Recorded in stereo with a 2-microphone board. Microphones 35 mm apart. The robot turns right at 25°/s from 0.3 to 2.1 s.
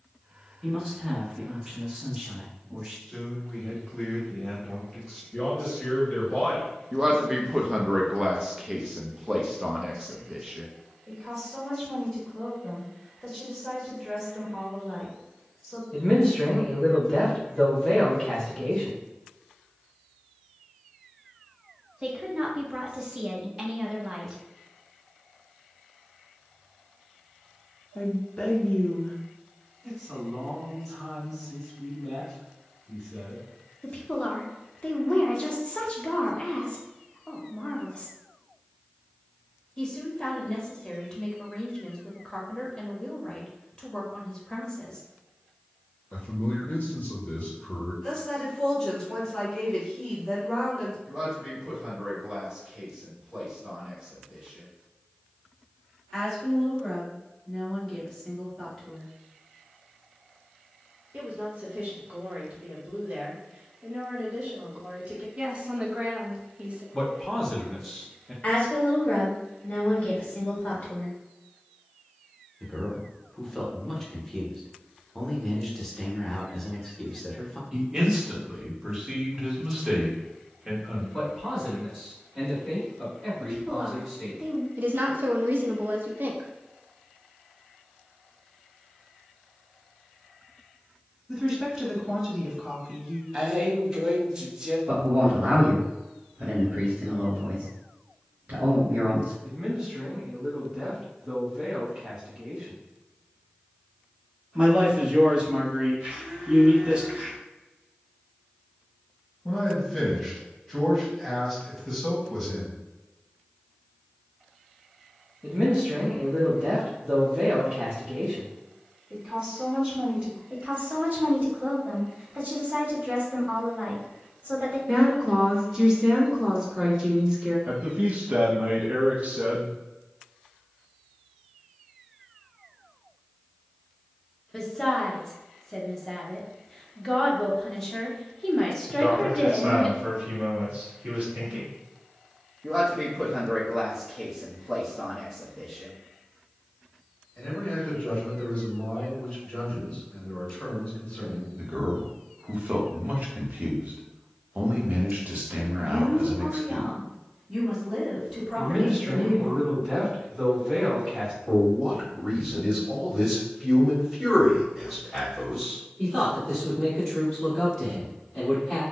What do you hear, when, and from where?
0.6 s a man speaking: centre (ahead or behind), 0.9 m; by 3.0 s 15° right (ahead or behind), 0.9 m
3.1 s a man speaking: 20° left (ahead or behind), 1.4 m
5.3 s a man speaking: 40° left (ahead or behind), 1.7 m
6.9 s a man speaking: 10° right (ahead or behind), 0.5 m
11.1 s a woman speaking: 5° right (ahead or behind), 1.2 m
15.9 s a man speaking: 30° left (ahead or behind), 1.1 m
22.0 s a woman speaking: 25° right (ahead or behind), 0.7 m
27.9 s a woman speaking: 25° left (ahead or behind), 0.5 m
29.8 s a man speaking: 5° right (ahead or behind), 1.9 m
33.8 s a woman speaking: 35° left (ahead or behind), 0.7 m
39.8 s a woman speaking: 15° left (ahead or behind), 0.8 m
46.1 s a man speaking: 45° left (ahead or behind), 0.7 m
48.0 s a woman speaking: 20° left (ahead or behind), 0.9 m
51.1 s a man speaking: 5° right (ahead or behind), 1.6 m
56.1 s a woman speaking: 10° left (ahead or behind), 1.4 m
61.1 s a woman speaking: 40° right (ahead or behind), 0.8 m
65.4 s a woman speaking: 30° right (ahead or behind), 0.8 m
66.9 s a man speaking: 10° left (ahead or behind), 0.7 m
68.4 s a woman speaking: 35° left (ahead or behind), 0.9 m
72.6 s a man speaking: 10° left (ahead or behind), 0.8 m
77.7 s a man speaking: 15° right (ahead or behind), 1.1 m
81.1 s a man speaking: 15° left (ahead or behind), 1.6 m
83.4 s a woman speaking: 25° right (ahead or behind), 1.1 m
84.8 s a woman speaking: 60° right (ahead or behind), 0.6 m
91.3 s a woman speaking: 10° right (ahead or behind), 1.9 m
93.3 s a man speaking: 15° right (ahead or behind), 0.8 m
94.9 s a man speaking: 70° right (ahead or behind), 1.1 m
99.4 s a man speaking: 15° right (ahead or behind), 0.8 m
104.5 s a man speaking: 25° right (ahead or behind), 0.8 m
106.0 s a blender: 45° right (ahead or behind), 1.5 m
109.5 s a man speaking: centre (ahead or behind), 1.3 m
115.4 s a man speaking: 30° right (ahead or behind), 0.7 m
119.1 s a woman speaking: 25° right (ahead or behind), 1.5 m
120.5 s a woman speaking: 45° right (ahead or behind), 1.7 m
124.9 s a woman speaking: 15° right (ahead or behind), 1.5 m
127.7 s a man speaking: 40° right (ahead or behind), 0.5 m
134.5 s a woman speaking: 10° left (ahead or behind), 0.7 m
138.9 s a man speaking: 40° right (ahead or behind), 1.9 m
142.6 s a man speaking: 5° right (ahead or behind), 0.8 m
147.4 s a man speaking: 35° left (ahead or behind), 1.4 m
151.6 s a man speaking: 45° right (ahead or behind), 0.7 m
155.8 s a woman speaking: 15° right (ahead or behind), 1.6 m
158.6 s a man speaking: 15° right (ahead or behind), 1.9 m
161.5 s a man speaking: 10° right (ahead or behind), 1.5 m
166.0 s a man speaking: 15° left (ahead or behind), 1.4 m